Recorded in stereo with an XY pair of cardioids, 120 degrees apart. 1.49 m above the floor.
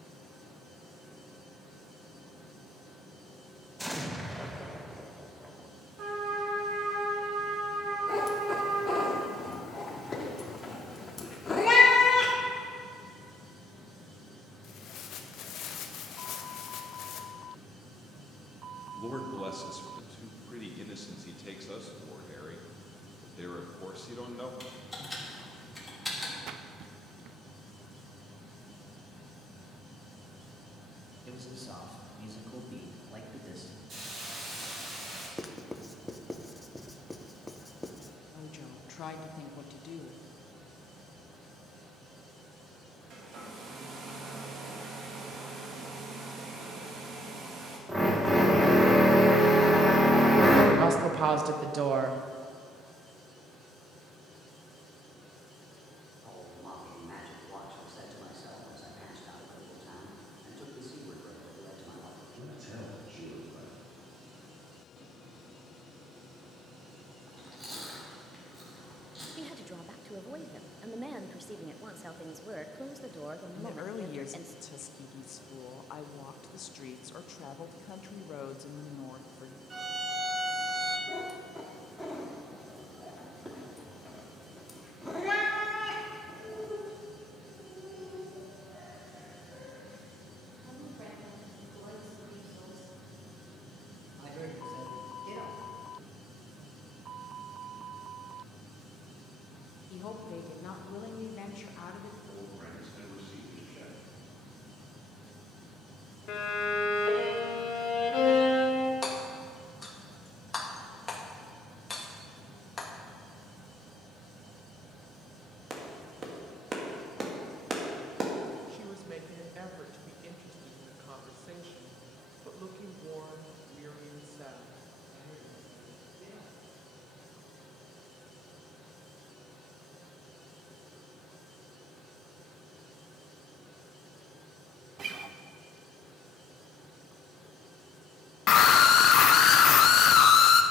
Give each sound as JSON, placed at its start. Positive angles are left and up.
{"t": 3.8, "sound": "an explosion", "azimuth_deg": -10, "distance_m": 1.0}
{"t": 6.0, "sound": "a trumpet", "azimuth_deg": -60, "distance_m": 3.0}
{"t": 8.1, "sound": "a cat meowing", "azimuth_deg": 25, "distance_m": 2.0}
{"t": 14.6, "sound": "tearing paper", "azimuth_deg": 65, "distance_m": 1.1}
{"t": 19.0, "sound": "a man speaking", "azimuth_deg": 5, "distance_m": 1.5}
{"t": 24.6, "sound": "typing on a keyboard", "azimuth_deg": 0, "distance_m": 3.0}
{"t": 26.5, "sound": "a splash", "azimuth_deg": -70, "distance_m": 0.5}
{"t": 31.2, "sound": "a man speaking", "azimuth_deg": -15, "distance_m": 2.5}
{"t": 33.9, "sound": "a hiss", "azimuth_deg": -45, "distance_m": 4.5}
{"t": 35.4, "sound": "writing", "azimuth_deg": 5, "distance_m": 0.8}
{"t": 38.3, "sound": "a woman speaking", "azimuth_deg": 55, "distance_m": 1.1}
{"t": 43.1, "sound": "a hair dryer", "azimuth_deg": -60, "distance_m": 2.0}
{"t": 47.9, "sound": "a drill", "azimuth_deg": -10, "distance_m": 1.9}
{"t": 50.8, "sound": "a woman speaking", "azimuth_deg": -50, "distance_m": 0.9}
{"t": 56.2, "sound": "a man speaking", "azimuth_deg": -15, "distance_m": 5.0}
{"t": 62.2, "sound": "a man speaking", "azimuth_deg": -50, "distance_m": 4.0}
{"t": 67.3, "sound": "chewing", "azimuth_deg": -15, "distance_m": 5.0}
{"t": 69.4, "sound": "a woman speaking", "azimuth_deg": -5, "distance_m": 0.8}
{"t": 73.5, "sound": "a woman speaking", "azimuth_deg": 55, "distance_m": 0.6}
{"t": 79.7, "sound": "a violin", "azimuth_deg": -35, "distance_m": 2.5}
{"t": 81.1, "sound": "a cat meowing", "azimuth_deg": -5, "distance_m": 2.0}
{"t": 86.3, "sound": "laughter", "azimuth_deg": -20, "distance_m": 3.5}
{"t": 90.6, "sound": "a woman speaking", "azimuth_deg": -55, "distance_m": 4.0}
{"t": 94.2, "sound": "a man speaking", "azimuth_deg": -65, "distance_m": 3.0}
{"t": 99.9, "sound": "a woman speaking", "azimuth_deg": 60, "distance_m": 1.5}
{"t": 102.3, "sound": "a man speaking", "azimuth_deg": -35, "distance_m": 5.0}
{"t": 106.3, "sound": "a violin", "azimuth_deg": 65, "distance_m": 2.0}
{"t": 109.0, "sound": "hammering", "azimuth_deg": 15, "distance_m": 1.8}
{"t": 115.7, "sound": "a clap", "azimuth_deg": -35, "distance_m": 2.0}
{"t": 118.7, "sound": "a woman speaking", "azimuth_deg": -30, "distance_m": 1.4}
{"t": 125.1, "sound": "a man speaking", "azimuth_deg": -45, "distance_m": 3.5}
{"t": 135.0, "sound": "a guitar", "azimuth_deg": -45, "distance_m": 0.7}
{"t": 138.5, "sound": "a scream", "azimuth_deg": 60, "distance_m": 1.1}